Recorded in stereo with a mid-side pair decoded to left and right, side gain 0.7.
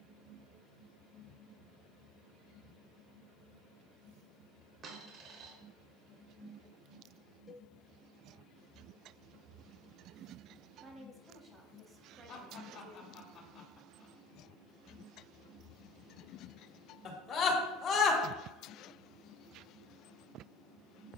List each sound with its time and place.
4.8 s a dropped coin: 45° right, 3.5 m
7.5 s a cowbell: 20° left, 0.9 m
10.8 s a woman speaking: 25° right, 3.5 m
12.3 s laughter: 35° left, 3 m
17.1 s a scream: 40° left, 4 m